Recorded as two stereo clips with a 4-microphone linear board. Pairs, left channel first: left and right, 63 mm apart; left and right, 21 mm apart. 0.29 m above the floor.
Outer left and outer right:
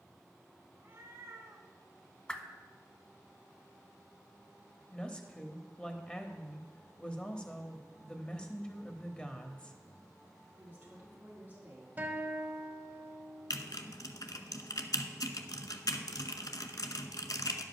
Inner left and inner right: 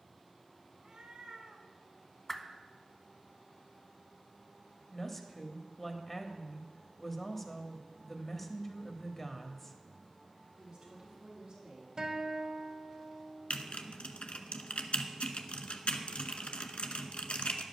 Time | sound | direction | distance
0.8 | a cat meowing | 45° right (ahead or behind) | 1.6 m
2.3 | a whoosh | 15° left (ahead or behind) | 0.7 m
4.9 | a woman speaking | 15° left (ahead or behind) | 1.0 m
10.6 | a woman speaking | 30° right (ahead or behind) | 4.5 m
12.0 | a guitar | 30° right (ahead or behind) | 1.8 m
13.5 | typing on a keyboard | 75° left (ahead or behind) | 0.8 m